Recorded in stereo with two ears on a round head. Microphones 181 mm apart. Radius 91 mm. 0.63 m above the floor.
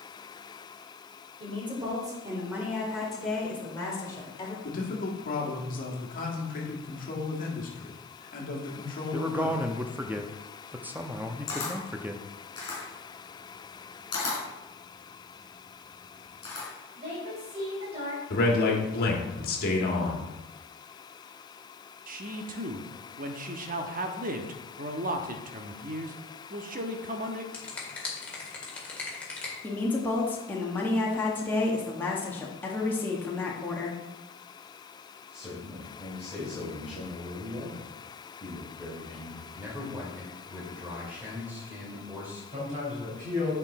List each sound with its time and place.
1.4 s a woman speaking: 30° right (ahead or behind), 2.5 m; by 4.5 s 25° left (ahead or behind), 3 m
4.6 s a man speaking: 45° left (ahead or behind), 1.7 m
9.1 s a man speaking: 10° right (ahead or behind), 0.5 m
11.5 s a camera shutter: 20° left (ahead or behind), 4.5 m
17.0 s a woman speaking: 30° right (ahead or behind), 3 m
18.3 s a man speaking: 50° left (ahead or behind), 1.7 m
22.1 s a man speaking: 45° right (ahead or behind), 0.8 m
27.5 s a finger snap: 5° left (ahead or behind), 2 m
29.6 s a woman speaking: 10° left (ahead or behind), 1.1 m
35.3 s a man speaking: 10° right (ahead or behind), 2.5 m
39.5 s a man speaking: 10° right (ahead or behind), 2.5 m
42.5 s a man speaking: 40° right (ahead or behind), 4 m